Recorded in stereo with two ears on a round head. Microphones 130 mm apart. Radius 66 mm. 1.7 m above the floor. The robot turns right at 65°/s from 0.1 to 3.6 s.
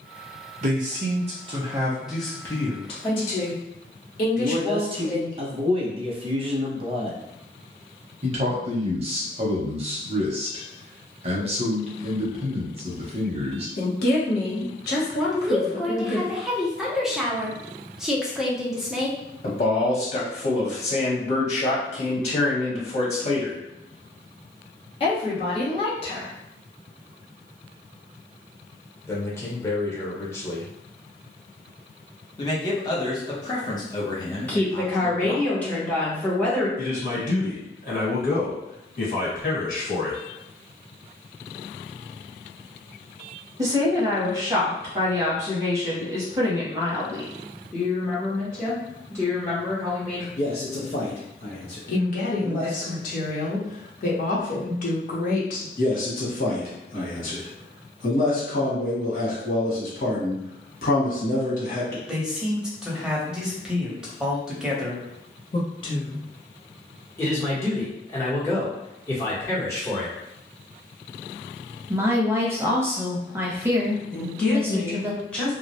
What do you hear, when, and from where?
0.6 s a man speaking: 100° right, 0.6 m; by 2.9 s 50° left, 0.6 m
3.0 s a woman speaking: 35° left, 1.0 m; by 5.4 s 70° left, 1.0 m
4.4 s a man speaking: 40° right (ahead or behind), 0.7 m
8.2 s a man speaking: 45° right (ahead or behind), 0.8 m
13.8 s a woman speaking: 80° left, 1.0 m
15.2 s a woman speaking: 5° right (ahead or behind), 0.5 m
19.4 s a man speaking: 50° left (ahead or behind), 0.9 m
25.0 s a woman speaking: 40° left (ahead or behind), 0.9 m
29.1 s a man speaking: 20° left (ahead or behind), 0.9 m
32.4 s a man speaking: 25° left (ahead or behind), 0.7 m
34.5 s a woman speaking: 10° left (ahead or behind), 0.8 m
36.8 s a man speaking: 60° left (ahead or behind), 1.4 m
43.6 s a woman speaking: 20° right (ahead or behind), 0.9 m
47.7 s a woman speaking: 15° left (ahead or behind), 0.9 m
50.4 s a man speaking: 50° left (ahead or behind), 0.7 m
51.9 s a woman speaking: 60° left (ahead or behind), 0.9 m
55.8 s a man speaking: 65° left (ahead or behind), 1.2 m
62.1 s a man speaking: 5° right (ahead or behind), 0.8 m
65.5 s a man speaking: 35° left (ahead or behind), 0.7 m
67.2 s a man speaking: 20° left (ahead or behind), 1.0 m
71.9 s a woman speaking: 20° right (ahead or behind), 0.7 m
74.1 s a woman speaking: 5° left (ahead or behind), 1.1 m